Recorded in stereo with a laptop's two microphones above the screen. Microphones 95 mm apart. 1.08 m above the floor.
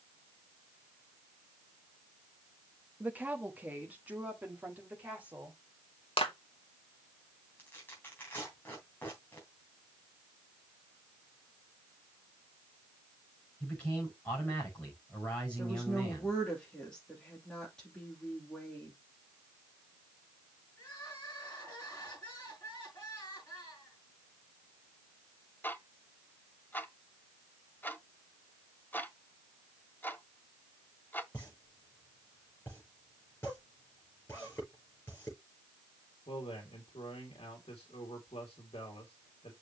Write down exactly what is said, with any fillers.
The cavalcade drew up in front of the castle. He became automatically a rising young man. There was no word of his that had not to be reweighed. Well then, in throwing out this overplus of ballast,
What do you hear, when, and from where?
3.0 s a woman speaking: 15° right (ahead or behind), 1.1 m
6.2 s a clap: 70° left (ahead or behind), 1.1 m
7.6 s tearing paper: 20° left (ahead or behind), 3.5 m
13.6 s a man speaking: 15° left (ahead or behind), 5.5 m
15.6 s a woman speaking: 10° left (ahead or behind), 2.5 m
20.8 s crying: 25° left (ahead or behind), 6 m
25.6 s ticking: 20° left (ahead or behind), 1.3 m
31.3 s a pop: 25° left (ahead or behind), 6 m
36.3 s a man speaking: 80° left, 2 m